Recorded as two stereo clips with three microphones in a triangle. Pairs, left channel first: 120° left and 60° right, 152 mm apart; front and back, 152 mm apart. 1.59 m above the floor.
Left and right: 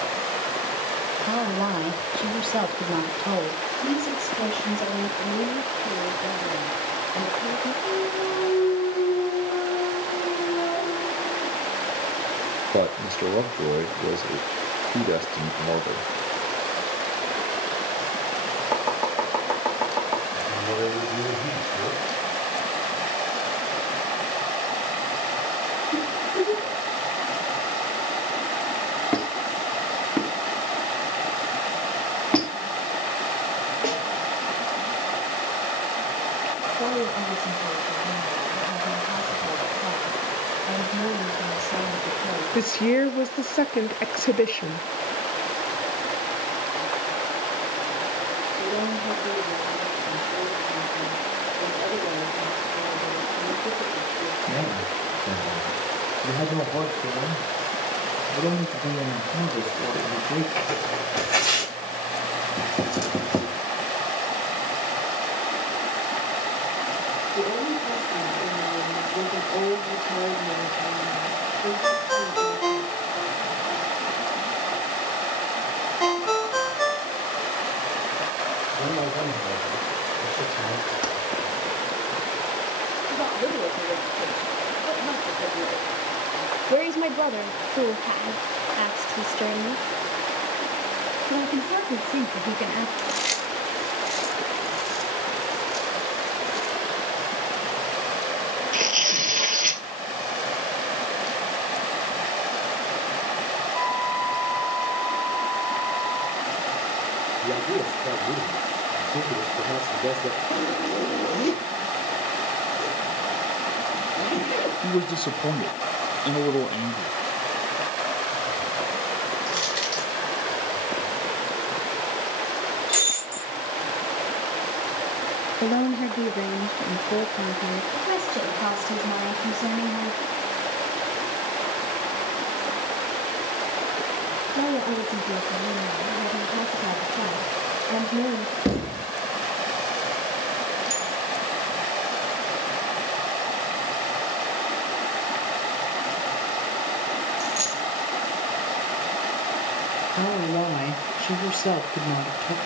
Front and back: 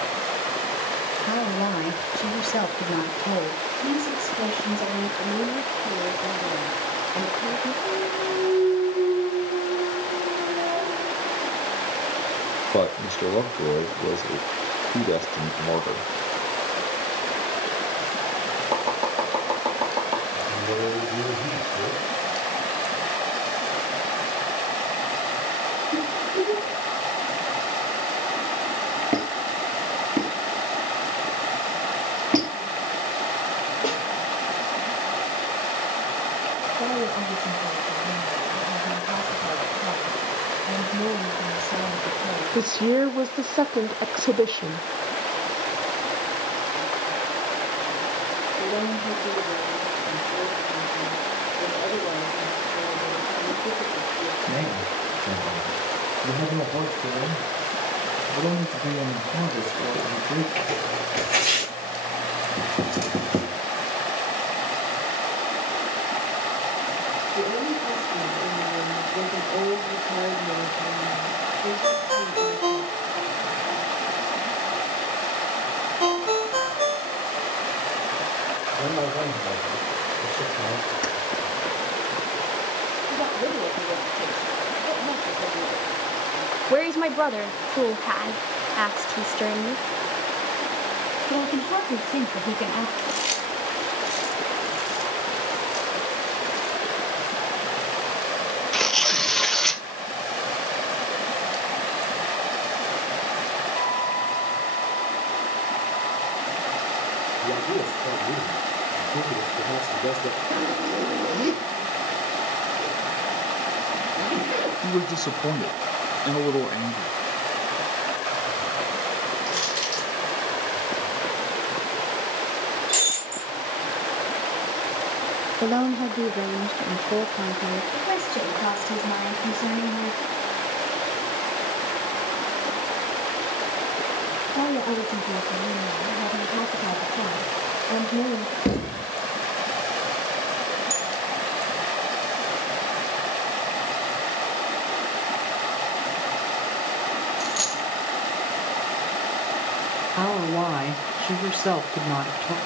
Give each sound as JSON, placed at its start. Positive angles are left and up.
{"t": 1.3, "sound": "a woman speaking", "azimuth_deg": 0, "distance_m": 1.6}
{"t": 3.8, "sound": "a woman speaking", "azimuth_deg": 165, "distance_m": 3.5}
{"t": 5.2, "sound": "a woman speaking", "azimuth_deg": 110, "distance_m": 1.0}
{"t": 7.8, "sound": "a clunk", "azimuth_deg": -170, "distance_m": 6.0}
{"t": 12.7, "sound": "a man speaking", "azimuth_deg": -40, "distance_m": 1.0}
{"t": 18.7, "sound": "chopping", "azimuth_deg": -130, "distance_m": 3.0}
{"t": 20.3, "sound": "a man speaking", "azimuth_deg": -170, "distance_m": 8.5}
{"t": 25.9, "sound": "a giggle", "azimuth_deg": 170, "distance_m": 7.5}
{"t": 29.1, "sound": "a squeak", "azimuth_deg": -160, "distance_m": 2.0}
{"t": 33.8, "sound": "a snare drum", "azimuth_deg": -35, "distance_m": 4.0}
{"t": 36.8, "sound": "a woman speaking", "azimuth_deg": -130, "distance_m": 2.0}
{"t": 42.5, "sound": "a woman speaking", "azimuth_deg": 120, "distance_m": 0.6}
{"t": 48.6, "sound": "a woman speaking", "azimuth_deg": -45, "distance_m": 3.5}
{"t": 54.5, "sound": "a man speaking", "azimuth_deg": -160, "distance_m": 2.0}
{"t": 60.5, "sound": "tearing paper", "azimuth_deg": -175, "distance_m": 8.0}
{"t": 62.6, "sound": "knocking", "azimuth_deg": -140, "distance_m": 1.6}
{"t": 67.3, "sound": "a woman speaking", "azimuth_deg": -175, "distance_m": 5.0}
{"t": 71.8, "sound": "a ringtone", "azimuth_deg": -145, "distance_m": 0.7}
{"t": 78.8, "sound": "a man speaking", "azimuth_deg": -120, "distance_m": 4.5}
{"t": 81.0, "sound": "keys jangling", "azimuth_deg": -5, "distance_m": 1.7}
{"t": 83.1, "sound": "a woman speaking", "azimuth_deg": -140, "distance_m": 3.0}
{"t": 86.7, "sound": "a woman speaking", "azimuth_deg": -95, "distance_m": 0.6}
{"t": 91.3, "sound": "a woman speaking", "azimuth_deg": -45, "distance_m": 1.6}
{"t": 93.0, "sound": "chewing", "azimuth_deg": 35, "distance_m": 1.9}
{"t": 98.7, "sound": "tearing paper", "azimuth_deg": -85, "distance_m": 1.2}
{"t": 103.7, "sound": "a flute", "azimuth_deg": 25, "distance_m": 2.5}
{"t": 107.4, "sound": "a man speaking", "azimuth_deg": 15, "distance_m": 4.0}
{"t": 110.5, "sound": "a zipper", "azimuth_deg": 155, "distance_m": 1.8}
{"t": 114.8, "sound": "a man speaking", "azimuth_deg": 65, "distance_m": 0.9}
{"t": 119.5, "sound": "crushing", "azimuth_deg": -155, "distance_m": 7.0}
{"t": 122.9, "sound": "breaking glass", "azimuth_deg": -155, "distance_m": 6.5}
{"t": 125.6, "sound": "a woman speaking", "azimuth_deg": 120, "distance_m": 0.9}
{"t": 127.9, "sound": "a woman speaking", "azimuth_deg": -20, "distance_m": 4.0}
{"t": 134.5, "sound": "a woman speaking", "azimuth_deg": -40, "distance_m": 2.0}
{"t": 138.7, "sound": "a thud", "azimuth_deg": 0, "distance_m": 3.0}
{"t": 140.9, "sound": "a bell", "azimuth_deg": -70, "distance_m": 2.5}
{"t": 147.4, "sound": "a dropped coin", "azimuth_deg": -90, "distance_m": 1.7}
{"t": 150.2, "sound": "a woman speaking", "azimuth_deg": 100, "distance_m": 1.2}